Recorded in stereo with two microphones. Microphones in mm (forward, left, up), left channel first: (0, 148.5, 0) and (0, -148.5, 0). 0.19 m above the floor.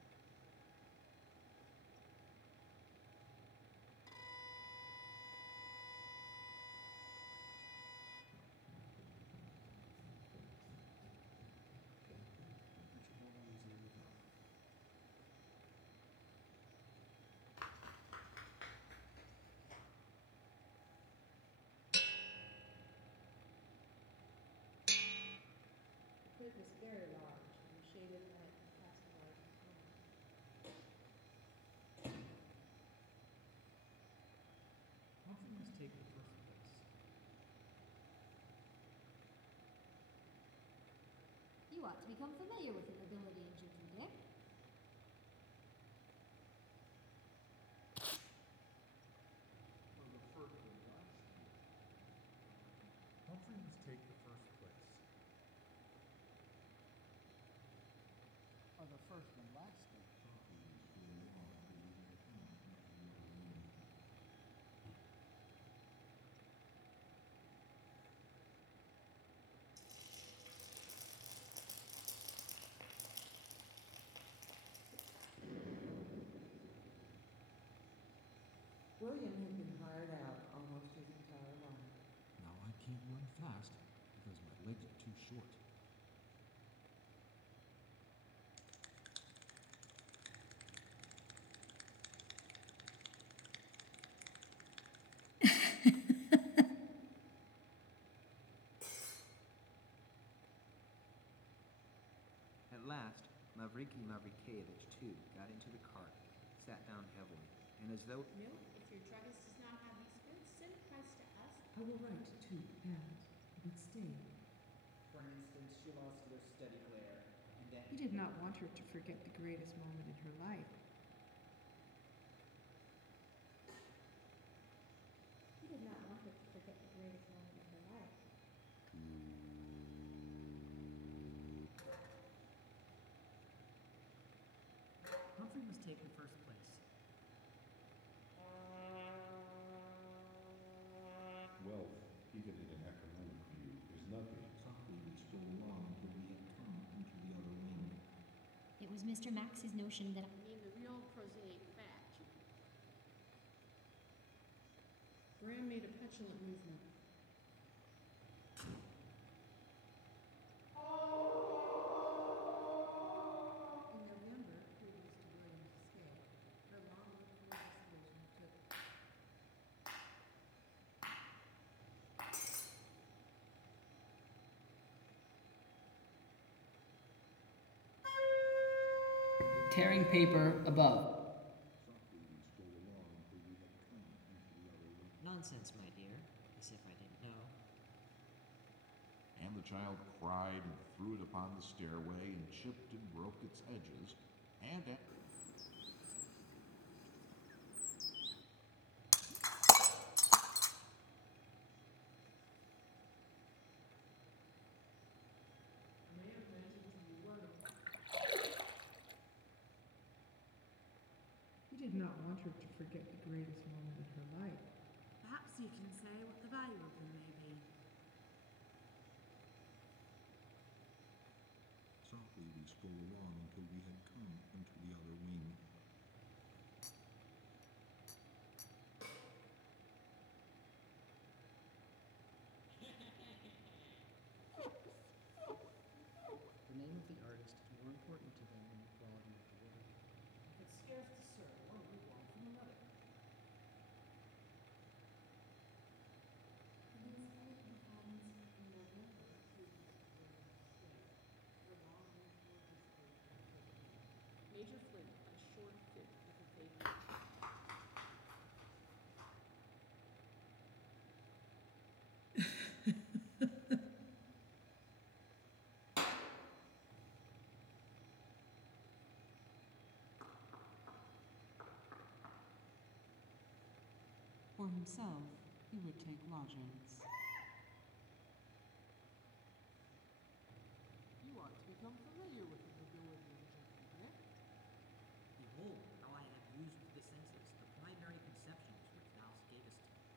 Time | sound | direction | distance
4.1 | a violin | 10° left (ahead or behind) | 1.2 m
8.3 | running footsteps | 5° right (ahead or behind) | 7 m
12.9 | a man speaking | 65° right (ahead or behind) | 3.5 m
17.6 | footsteps | 60° left (ahead or behind) | 1.8 m
21.9 | a bell | 35° right (ahead or behind) | 1.0 m
26.2 | a woman speaking | 20° right (ahead or behind) | 4.5 m
30.6 | a microwave | 5° right (ahead or behind) | 4.5 m
35.2 | a man speaking | 70° right (ahead or behind) | 4.5 m
41.7 | a woman speaking | 15° right (ahead or behind) | 2 m
48.0 | tape being pulled | 5° left (ahead or behind) | 1.0 m
50.0 | a man speaking | 60° right (ahead or behind) | 6.5 m
53.3 | a man speaking | 10° left (ahead or behind) | 2.5 m
58.8 | a man speaking | 15° right (ahead or behind) | 1.1 m
60.2 | a man speaking | 75° left (ahead or behind) | 6 m
64.8 | a microwave | 10° left (ahead or behind) | 0.8 m
69.8 | frying | 10° right (ahead or behind) | 3.5 m
75.4 | an explosion | 30° right (ahead or behind) | 1.1 m
79.0 | a woman speaking | 5° left (ahead or behind) | 6 m
82.4 | a man speaking | 20° left (ahead or behind) | 1.5 m
88.6 | a finger snap | 45° right (ahead or behind) | 1.2 m
95.4 | a giggle | 50° left (ahead or behind) | 0.6 m
98.8 | breaking glass | 25° left (ahead or behind) | 8.5 m
102.7 | a man speaking | 5° left (ahead or behind) | 1.3 m
108.3 | a woman speaking | 35° right (ahead or behind) | 4 m
111.7 | a woman speaking | 40° left (ahead or behind) | 2.5 m
115.1 | a man speaking | 35° right (ahead or behind) | 6 m
117.9 | a woman speaking | 30° left (ahead or behind) | 1.6 m
123.7 | a snare drum | 30° right (ahead or behind) | 8.5 m
125.6 | a woman speaking | 10° right (ahead or behind) | 4 m
128.9 | singing | 45° left (ahead or behind) | 1.4 m
131.8 | dishes clattering | 55° left (ahead or behind) | 2 m
135.4 | a man speaking | 50° right (ahead or behind) | 2.5 m
138.4 | a trumpet | 25° left (ahead or behind) | 2.5 m
141.6 | a man speaking | 5° right (ahead or behind) | 5.5 m
144.6 | a man speaking | 70° right (ahead or behind) | 5 m
148.8 | a woman speaking | 20° right (ahead or behind) | 1.6 m
150.4 | a woman speaking | centre (ahead or behind) | 2.5 m
155.4 | a woman speaking | 25° left (ahead or behind) | 3 m
158.6 | a gunshot | 60° right (ahead or behind) | 2.5 m
160.8 | a scream | 20° left (ahead or behind) | 9.5 m
163.9 | a woman speaking | 65° right (ahead or behind) | 3 m
167.5 | a clap | 15° left (ahead or behind) | 8 m
172.3 | breaking glass | 85° left | 4.5 m
178.0 | a flute | 45° right (ahead or behind) | 2.5 m
179.4 | tearing paper | 35° left (ahead or behind) | 1.4 m
181.8 | a man speaking | 35° right (ahead or behind) | 3.5 m
185.2 | a man speaking | 25° left (ahead or behind) | 1.8 m
189.4 | a man speaking | 25° right (ahead or behind) | 1.2 m
195.1 | a bird | 65° left (ahead or behind) | 0.6 m
199.1 | breaking glass | 10° left (ahead or behind) | 0.9 m
206.1 | a woman speaking | 40° left (ahead or behind) | 8 m
207.6 | a splash | 15° right (ahead or behind) | 0.9 m
211.7 | a woman speaking | 35° left (ahead or behind) | 2 m
215.2 | a woman speaking | 45° left (ahead or behind) | 1.8 m
222.0 | a man speaking | 45° right (ahead or behind) | 1.4 m
226.8 | a clink | 10° left (ahead or behind) | 0.9 m
229.0 | a snare drum | 45° left (ahead or behind) | 7.5 m
232.7 | laughter | 20° left (ahead or behind) | 4.5 m
234.4 | a squeak | 20° left (ahead or behind) | 0.8 m
236.7 | a man speaking | 55° right (ahead or behind) | 2 m
240.4 | a man speaking | 55° right (ahead or behind) | 5 m
246.9 | a woman speaking | 5° right (ahead or behind) | 8 m
248.6 | a woman speaking | 55° right (ahead or behind) | 5.5 m
254.5 | a woman speaking | 15° right (ahead or behind) | 3 m
256.8 | footsteps | 45° left (ahead or behind) | 1.0 m
262.4 | a giggle | 35° right (ahead or behind) | 1.0 m
266.0 | a clap | 80° right | 3.5 m
270.2 | knocking | 45° right (ahead or behind) | 8 m
274.6 | a woman speaking | 20° right (ahead or behind) | 1.4 m
277.0 | a baby crying | 65° right (ahead or behind) | 3.5 m
281.2 | a woman speaking | 15° left (ahead or behind) | 1.5 m
285.4 | a man speaking | 45° right (ahead or behind) | 2.5 m